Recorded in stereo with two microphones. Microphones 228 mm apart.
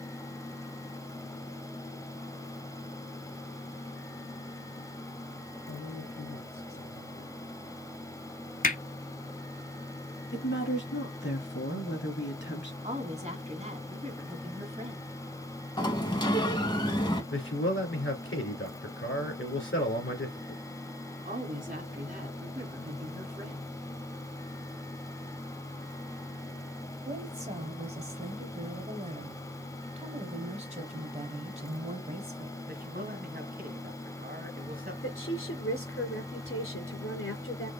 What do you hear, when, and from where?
5.7 s a man speaking: 70° left (ahead or behind), 3 m
8.6 s hammering: 35° left (ahead or behind), 0.9 m
10.3 s a woman speaking: 50° left (ahead or behind), 3.5 m
12.8 s a woman speaking: 30° right (ahead or behind), 2 m
15.8 s a sliding door: 20° left (ahead or behind), 1.0 m
17.3 s a man speaking: 60° left (ahead or behind), 3 m
21.2 s a woman speaking: 35° right (ahead or behind), 2.5 m
27.1 s a woman speaking: 30° right (ahead or behind), 1.5 m
32.7 s a man speaking: 40° right (ahead or behind), 2 m
35.0 s a woman speaking: 65° left (ahead or behind), 4 m